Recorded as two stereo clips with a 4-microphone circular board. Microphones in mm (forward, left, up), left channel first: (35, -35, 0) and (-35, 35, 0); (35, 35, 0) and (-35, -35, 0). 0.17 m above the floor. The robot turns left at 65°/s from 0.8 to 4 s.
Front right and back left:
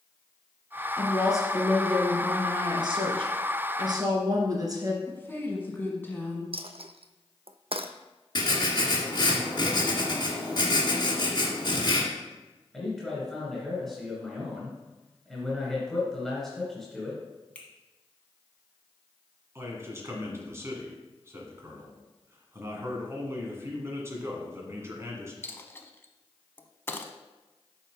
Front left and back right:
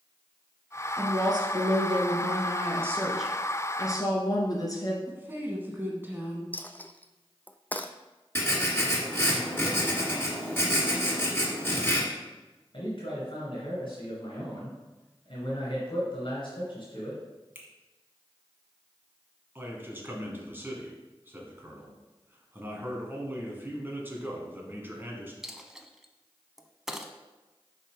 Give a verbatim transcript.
I lost the logo behind my last search. I saw one with its head, the fate of the good town. I did try to found a heresy of my own, and when I had put the last touches to it... I have just come into the city, said the colonel, and I heard only a few minutes ago that Major Anderson...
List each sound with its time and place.
1.0 s a woman speaking: 70° right, 2.0 m; by 5.0 s 90° left, 2.0 m
5.1 s a woman speaking: 90° right, 1.2 m
6.5 s a dropped coin: 120° left, 0.6 m
8.3 s writing: 15° right, 2 m
12.7 s a man speaking: 45° left, 2.5 m
17.6 s a finger snap: 105° right, 1.4 m
19.6 s a man speaking: 175° left, 1.7 m
25.4 s a dropped coin: 55° right, 0.6 m